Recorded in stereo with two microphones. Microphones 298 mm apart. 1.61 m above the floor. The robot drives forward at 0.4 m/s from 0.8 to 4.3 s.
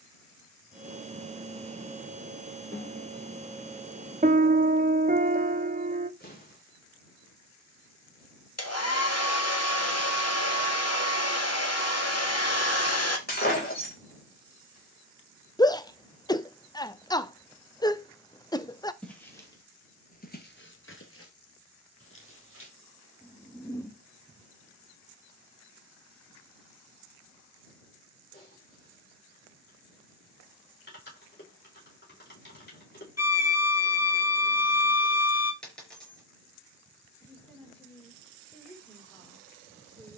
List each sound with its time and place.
2.7 s a snare drum: 35° right (ahead or behind), 3.5 m
4.2 s a piano: 25° right (ahead or behind), 0.7 m
6.2 s an explosion: 30° left (ahead or behind), 3.5 m
8.6 s a hair dryer: 55° left (ahead or behind), 1.4 m
13.3 s breaking glass: 30° left (ahead or behind), 5 m
15.6 s a shout: 15° left (ahead or behind), 0.6 m
19.0 s footsteps: 5° left (ahead or behind), 3 m; by 22.7 s 45° left (ahead or behind), 4 m
23.2 s a whoosh: 10° left (ahead or behind), 1.0 m
28.3 s typing on a keyboard: 35° left (ahead or behind), 5.5 m
33.2 s a violin: 60° left (ahead or behind), 1.2 m
35.6 s a dropped coin: 5° left (ahead or behind), 5 m
37.2 s a woman speaking: 5° left (ahead or behind), 5 m